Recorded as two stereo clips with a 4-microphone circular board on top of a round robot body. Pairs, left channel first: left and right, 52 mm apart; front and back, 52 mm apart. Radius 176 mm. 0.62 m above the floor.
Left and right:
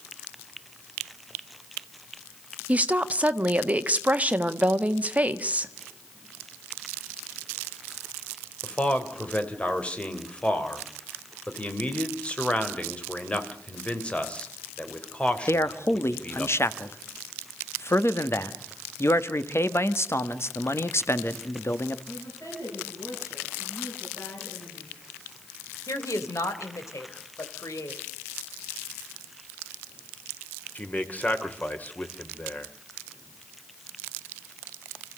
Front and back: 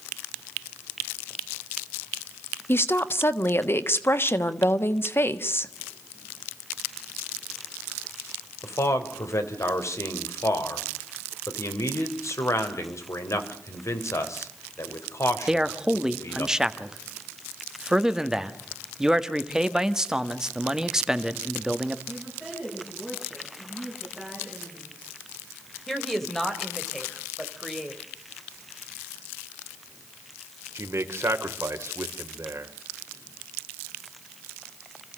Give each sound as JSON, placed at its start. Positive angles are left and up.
{"t": 2.7, "sound": "a woman speaking", "azimuth_deg": -30, "distance_m": 1.7}
{"t": 8.6, "sound": "a man speaking", "azimuth_deg": 25, "distance_m": 3.5}
{"t": 15.5, "sound": "a man speaking", "azimuth_deg": 100, "distance_m": 1.8}
{"t": 22.1, "sound": "a woman speaking", "azimuth_deg": 90, "distance_m": 9.0}
{"t": 25.9, "sound": "a woman speaking", "azimuth_deg": 85, "distance_m": 3.5}
{"t": 30.8, "sound": "a man speaking", "azimuth_deg": 150, "distance_m": 3.0}